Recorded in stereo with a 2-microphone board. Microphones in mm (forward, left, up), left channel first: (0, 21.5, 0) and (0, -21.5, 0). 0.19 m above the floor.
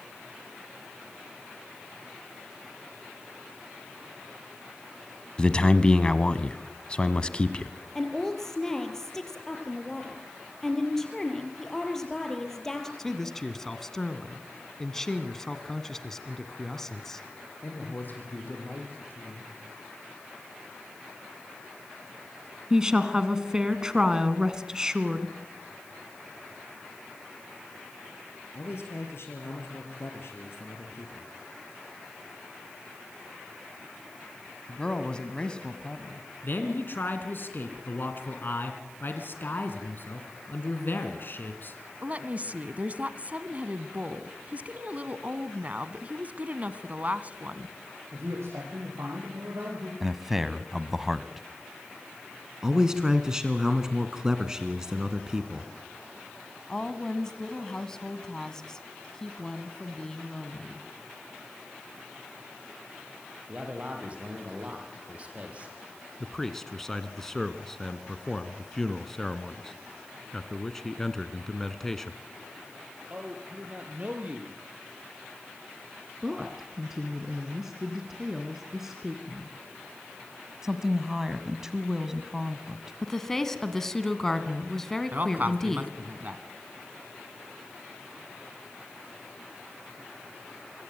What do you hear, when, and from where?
5.4 s a man speaking: 25° left (ahead or behind), 1.2 m
8.0 s a woman speaking: 10° left (ahead or behind), 4 m
13.0 s a man speaking: 10° left (ahead or behind), 1.8 m
17.6 s a woman speaking: 45° left (ahead or behind), 8 m
22.7 s a woman speaking: 15° right (ahead or behind), 1.9 m
28.5 s a man speaking: 70° left (ahead or behind), 4.5 m
34.7 s a man speaking: 25° left (ahead or behind), 1.6 m
36.4 s a man speaking: 55° left (ahead or behind), 2.5 m
42.0 s a woman speaking: 35° right (ahead or behind), 1.3 m
48.1 s a man speaking: 80° right, 8 m
50.0 s a man speaking: 10° right (ahead or behind), 1.1 m
52.6 s a man speaking: 15° right (ahead or behind), 1.7 m
56.7 s a woman speaking: 15° left (ahead or behind), 1.8 m
63.5 s a man speaking: 30° right (ahead or behind), 6.5 m
66.2 s a man speaking: 10° left (ahead or behind), 1.6 m
73.1 s a man speaking: 35° right (ahead or behind), 4 m
76.2 s a woman speaking: 10° right (ahead or behind), 2.5 m
80.6 s a woman speaking: 10° right (ahead or behind), 1.5 m
83.0 s a woman speaking: 10° left (ahead or behind), 1.9 m
85.1 s a man speaking: 45° right (ahead or behind), 1.6 m